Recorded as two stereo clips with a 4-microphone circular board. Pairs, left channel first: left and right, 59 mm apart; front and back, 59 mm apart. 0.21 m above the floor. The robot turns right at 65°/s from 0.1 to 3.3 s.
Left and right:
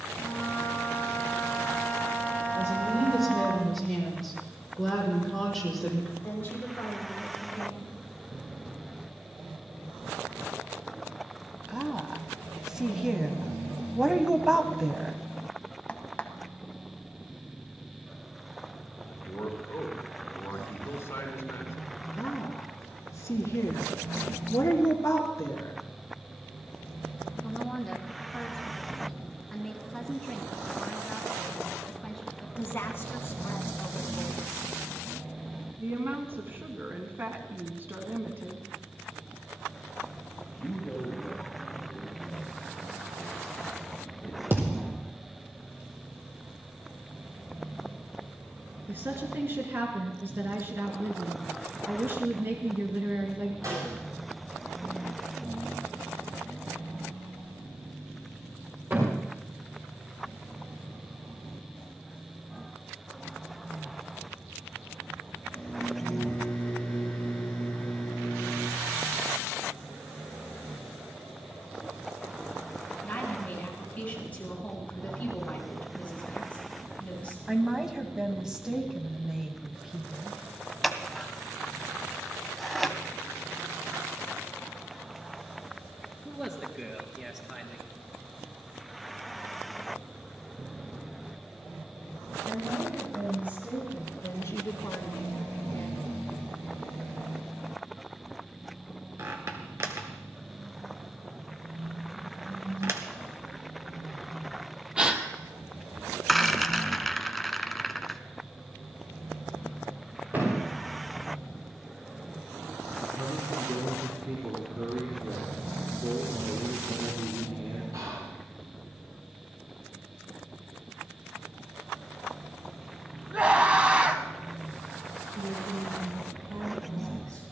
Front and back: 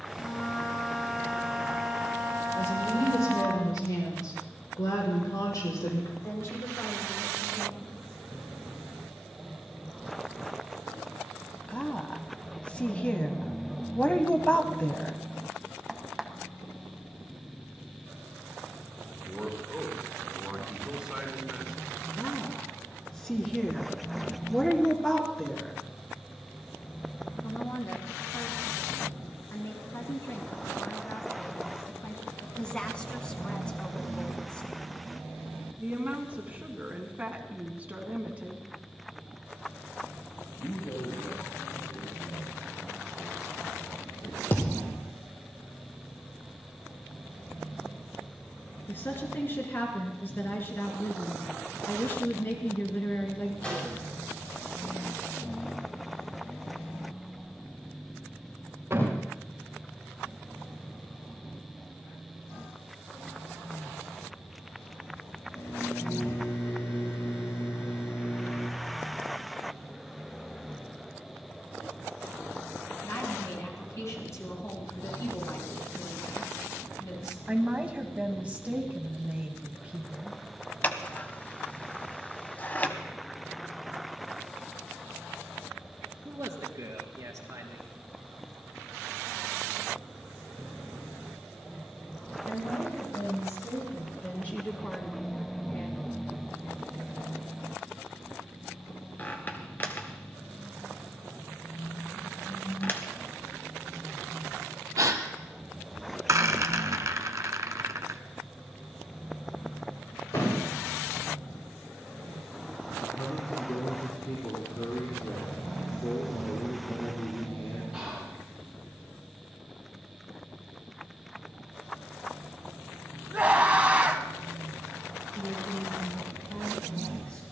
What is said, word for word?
As he leaned his head in his hands, Gladwin conscious that he then to the fire. Ah, see here. What are you about there? Ah, see here. What are you about there? No wonder. I make pleasant drinks to quench the disastrous stress over the border. The amounts of sugar and fat used are limited. You know if such a thing should happen as that I should outlive you, I wish you would make me your literary lecturer. I might have been mistaken, made with people. Who was the girl? He asked kindly. I might have been mistaken. Then she departed again.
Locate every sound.
0.2 s a flute: 45° left, 5.5 m; by 3.5 s 115° right, 5.5 m
2.5 s a woman speaking: 45° right, 6 m; by 6.1 s 5° left, 6 m
6.2 s a woman speaking: 40° left, 7 m
11.7 s a woman speaking: 20° right, 1.0 m
15.9 s a crack: 80° left, 1.2 m
19.1 s a man speaking: 105° left, 2.5 m
22.1 s a woman speaking: 75° left, 2.5 m
27.4 s a woman speaking: 10° left, 2 m
32.6 s a woman speaking: 65° left, 1.8 m
35.8 s a woman speaking: 125° right, 1.8 m
40.6 s a man speaking: 20° left, 5 m
44.5 s a thud: 45° right, 3 m
48.9 s a woman speaking: 45° right, 2.5 m
53.6 s a snare drum: 70° right, 7.5 m
58.9 s a thud: 135° right, 6 m
65.5 s a microwave: 25° left, 3.5 m
73.0 s a woman speaking: 25° left, 6 m
77.5 s a woman speaking: 155° right, 1.3 m
80.8 s scissors: 5° left, 1.0 m
86.2 s a man speaking: 170° right, 2.5 m
92.5 s a woman speaking: 30° right, 7 m
94.2 s a woman speaking: 60° left, 3 m
99.2 s a squeak: 55° right, 1.4 m
105.0 s a gasp: 160° right, 1.2 m
106.3 s a rattle: straight behind, 0.7 m
110.3 s a thud: 35° right, 7 m
113.0 s a man speaking: 40° right, 4.5 m
117.9 s whispering: 105° right, 7.5 m
123.3 s a scream: 140° right, 1.1 m
125.3 s a woman speaking: 70° right, 9.5 m